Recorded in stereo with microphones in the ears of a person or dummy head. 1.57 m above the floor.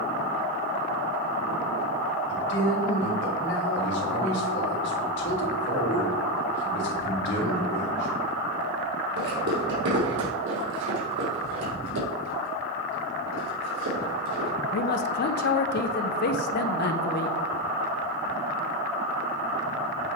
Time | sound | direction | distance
2.3 | a man speaking | 60° left (ahead or behind) | 2.5 m
9.2 | footsteps | 55° right (ahead or behind) | 3 m
14.7 | a man speaking | 50° left (ahead or behind) | 0.7 m